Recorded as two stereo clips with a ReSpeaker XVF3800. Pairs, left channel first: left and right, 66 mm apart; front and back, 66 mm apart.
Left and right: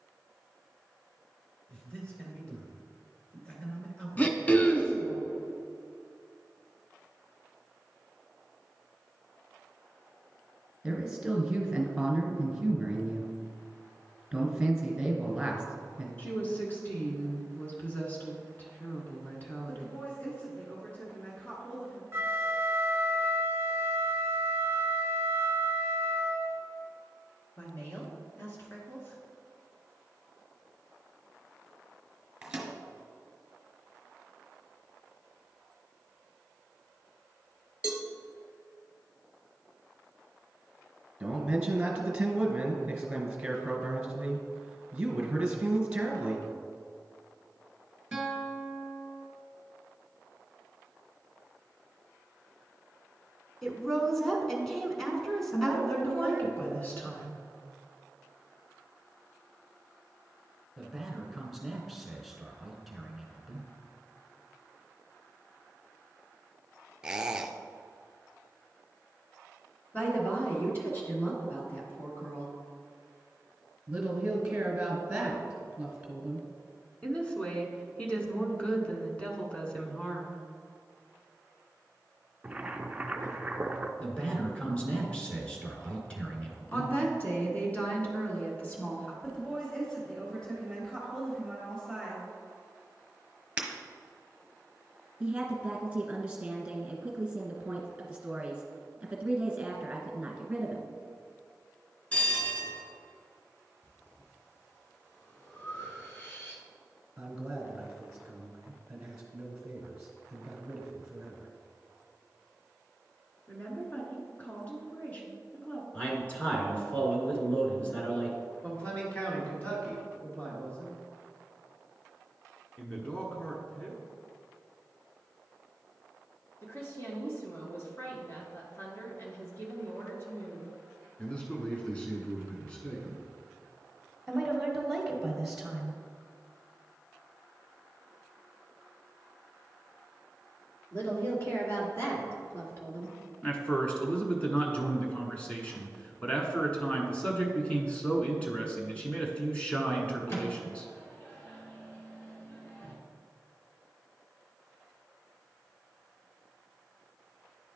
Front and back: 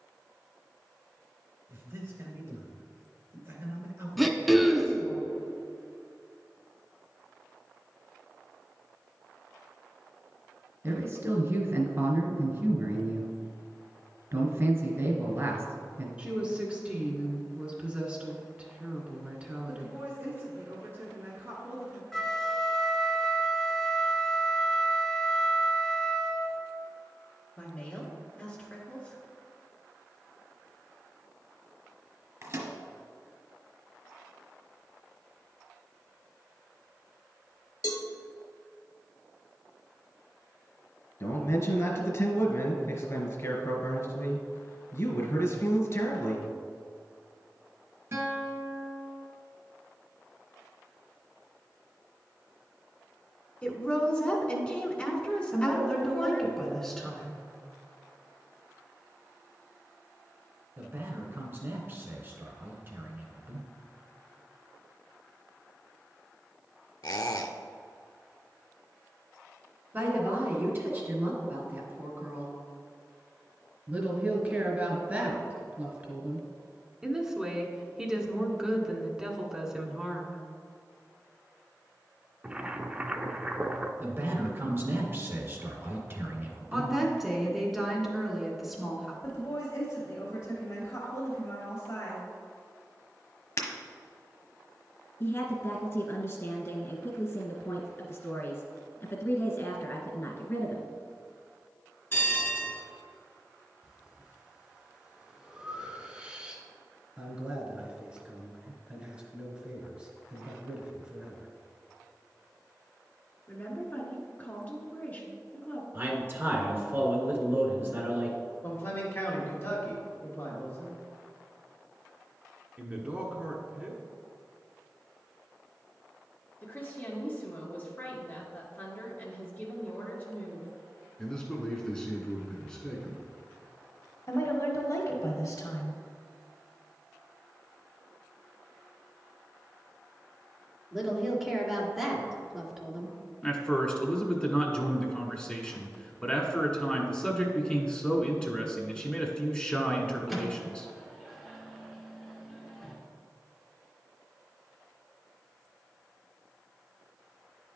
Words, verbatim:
If this can be done, the economic outcome is not There is still youth and honor and humor in you. Don't fancy they will last. And She was sixteen and was possessed with terrible The vitality. boys instantly overtook him and caught hold of him. By mail? Asked Freckles. Don't mention that to the Tin Woodman, exclaimed the Scarecrow earnestly. You would hurt his feelings terribly. It rose up and came after us I might have learned to like it by this time. The batter comes next, said Starlight, tearing it open. By the by, you touched him up about that poor girl. Little he'll care about that, Fluff told him. In this way, he does more good than the devil does him harm. The batter comes next, said Starlight, tearing it open. On that day, they dined early at the small house. But the boys instantly overtook him and caught hold of him on all sides. He had the faculty of understanding and quickly seeing the point of the stories, and for three days after I could not get rid of him. I'm glad that I faced Gallifrey and asked no favors and got rid of him forever. Remember, Funky, calm deliberation, the club. I am tired of following little motives that are like... From Fleming County, Kentucky, replied Wilson. In the Dogheart Pit? The Christianissimo was frightened at that thunder and has given the order to move. In this belief, they seem to have been mistaken. I might have learned to like it by this time. Little he'll care about that, Fluff told him. At first, Elizabeth did not join in the conversation, but after a time, the subject became so interesting that she made a few shy interpolations.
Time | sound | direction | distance
1.7 | a man speaking | 160° left | 2 m
4.2 | throat clearing | 90° left | 0.6 m
10.8 | a man speaking | 165° right | 1.3 m
16.2 | a woman speaking | 125° left | 1.5 m
19.7 | a woman speaking | 145° left | 1.3 m
22.1 | a flute | 80° right | 0.5 m
27.6 | a woman speaking | 60° left | 1.6 m
32.4 | a microwave | 165° right | 1.3 m
37.8 | a cowbell | 15° right | 1.1 m
41.2 | a man speaking | 15° right | 1.5 m
48.1 | a guitar | straight behind | 2.0 m
53.6 | a woman speaking | 20° left | 1.1 m
55.5 | a woman speaking | 75° left | 1.4 m
60.8 | a man speaking | 175° right | 1.3 m
67.0 | a squeak | 15° right | 0.6 m
69.9 | a woman speaking | 135° left | 2 m
73.9 | a woman speaking | 155° right | 1.2 m
77.0 | a woman speaking | 120° left | 1.0 m
82.4 | boiling | 135° right | 0.6 m
84.0 | a man speaking | 155° left | 1.6 m
86.7 | a woman speaking | 95° left | 1.5 m
89.2 | a woman speaking | 20° left | 2 m
93.6 | breaking glass | 20° right | 1.2 m
95.2 | a woman speaking | 25° right | 1.6 m
102.1 | a bell | 30° left | 1.1 m
103.8 | breathing | 120° left | 1.1 m
107.2 | a man speaking | 150° right | 1.2 m
113.5 | a woman speaking | 45° left | 1.3 m
115.9 | a man speaking | 150° left | 1.8 m
118.6 | a man speaking | 35° left | 2 m
122.8 | a man speaking | 140° left | 1.1 m
126.6 | a woman speaking | 50° left | 1.8 m
131.2 | a man speaking | 55° left | 1.1 m
134.3 | a woman speaking | straight ahead | 1.9 m
140.9 | a woman speaking | 95° left | 2 m
143.4 | a man speaking | 55° left | 1.1 m
150.3 | a microwave | 90° left | 1.6 m